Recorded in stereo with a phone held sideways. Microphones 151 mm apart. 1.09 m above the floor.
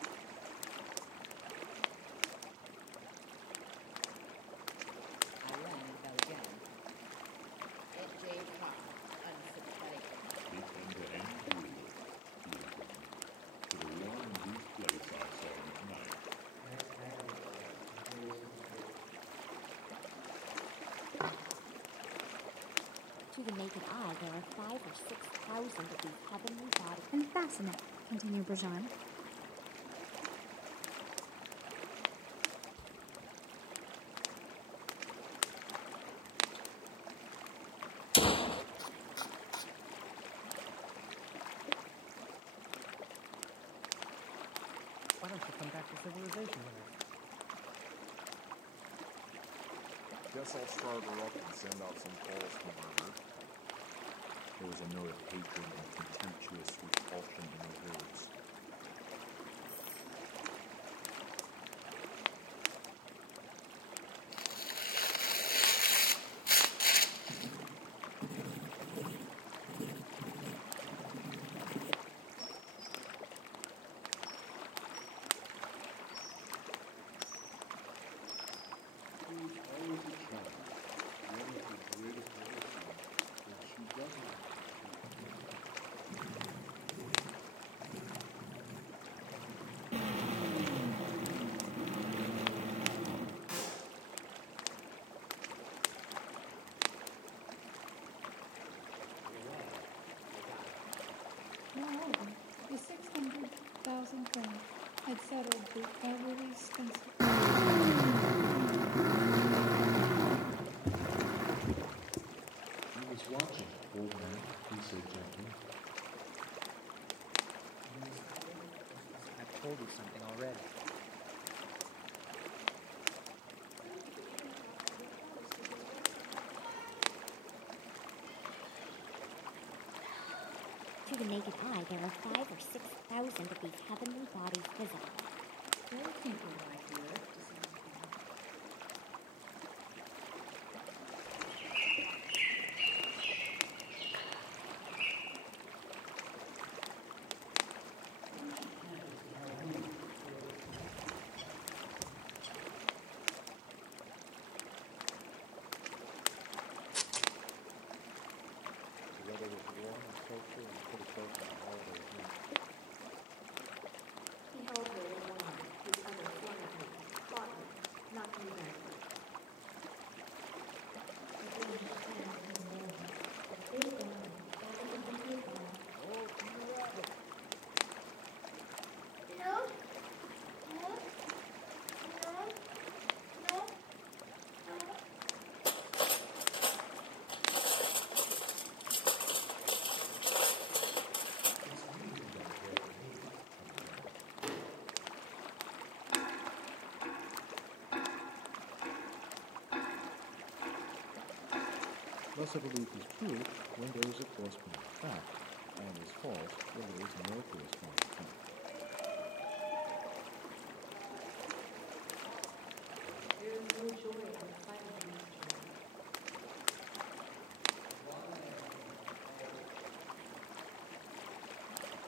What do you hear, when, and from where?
5.4 s a man speaking: 65° left (ahead or behind), 1.9 m
7.9 s a woman speaking: 70° right (ahead or behind), 2.5 m
10.5 s a man speaking: 75° left (ahead or behind), 2.0 m
16.6 s a man speaking: 10° right (ahead or behind), 9 m
21.2 s a dropped coin: 20° right (ahead or behind), 0.8 m
23.3 s a woman speaking: 30° left (ahead or behind), 0.7 m
27.1 s a woman speaking: 15° right (ahead or behind), 0.5 m
32.8 s a door slam: 35° left (ahead or behind), 0.7 m
38.8 s chopping: 25° left (ahead or behind), 0.7 m
45.2 s a man speaking: 10° right (ahead or behind), 0.7 m
50.3 s a man speaking: 20° right (ahead or behind), 1.0 m
54.6 s a man speaking: 15° left (ahead or behind), 1.0 m
59.7 s a doorbell: 15° left (ahead or behind), 3.5 m
64.3 s tearing paper: 80° left, 0.8 m
67.3 s writing: 35° right (ahead or behind), 0.6 m
72.4 s dishes clattering: 70° right (ahead or behind), 6.5 m
79.3 s a man speaking: 75° left (ahead or behind), 1.8 m
85.0 s writing: 60° right (ahead or behind), 5.5 m
89.9 s a drill: 45° right (ahead or behind), 2 m
93.5 s a clap: 5° right (ahead or behind), 10 m
99.3 s a man speaking: 40° right (ahead or behind), 4 m
101.7 s a woman speaking: 45° right (ahead or behind), 1.9 m
107.2 s a drill: 20° right (ahead or behind), 1.6 m
113.0 s a man speaking: 30° left (ahead or behind), 2 m
117.8 s a man speaking: 35° right (ahead or behind), 6 m
119.4 s a man speaking: 10° left (ahead or behind), 0.6 m
123.8 s a woman speaking: 85° left, 4 m
126.5 s a shout: 75° right (ahead or behind), 6.5 m
131.1 s a woman speaking: 50° left (ahead or behind), 0.9 m
135.9 s a woman speaking: 80° right, 2 m
141.2 s a bird: 70° right (ahead or behind), 9 m
144.1 s a clap: 85° right, 5.5 m
148.3 s a man speaking: 50° right (ahead or behind), 7.5 m
150.7 s a bird: 55° left (ahead or behind), 1.1 m
156.9 s tearing paper: centre (ahead or behind), 1.1 m
159.2 s a man speaking: 50° left (ahead or behind), 1.1 m
164.5 s a woman speaking: 10° left (ahead or behind), 4 m
171.4 s a woman speaking: 45° right (ahead or behind), 5 m
176.0 s a man speaking: 65° left (ahead or behind), 0.7 m
179.3 s a child speaking: centre (ahead or behind), 0.7 m
185.7 s cutlery clinking: 35° left (ahead or behind), 0.7 m
191.7 s a man speaking: 85° right, 4.5 m
194.4 s a door slam: 5° right (ahead or behind), 3 m
196.1 s ticking: 40° left (ahead or behind), 5 m
202.3 s a man speaking: 40° right (ahead or behind), 1.0 m
208.5 s a shout: 50° left (ahead or behind), 3 m
213.4 s a woman speaking: 10° right (ahead or behind), 3 m
217.9 s a man speaking: 70° left (ahead or behind), 9.5 m